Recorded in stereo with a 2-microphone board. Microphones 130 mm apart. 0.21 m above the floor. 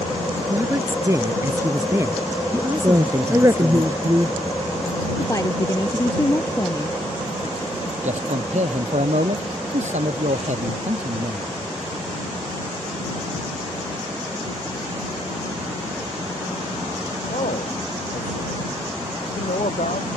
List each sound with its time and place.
0.5 s a woman speaking: 25° right (ahead or behind)
2.8 s a woman speaking: 25° right (ahead or behind)
5.2 s a woman speaking: 25° left (ahead or behind)
8.0 s a man speaking: 70° right (ahead or behind)
17.3 s a man speaking: 75° left (ahead or behind)